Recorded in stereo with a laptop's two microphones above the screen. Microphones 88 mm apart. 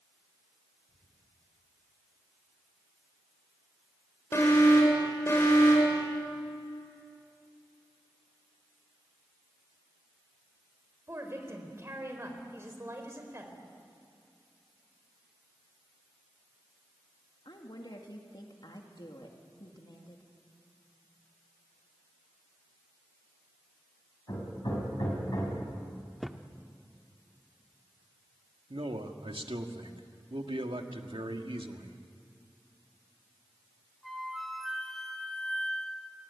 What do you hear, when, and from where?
0.9 s whispering: 75° left (ahead or behind), 6 m
4.3 s an alarm: 30° left (ahead or behind), 8 m
11.1 s a woman speaking: 30° right (ahead or behind), 4.5 m
17.4 s a woman speaking: 55° left (ahead or behind), 1.8 m
24.3 s hammering: 50° left (ahead or behind), 4 m
26.2 s a thud: 5° left (ahead or behind), 0.8 m
28.7 s a man speaking: 80° right, 1.7 m
34.0 s a flute: 5° left (ahead or behind), 1.8 m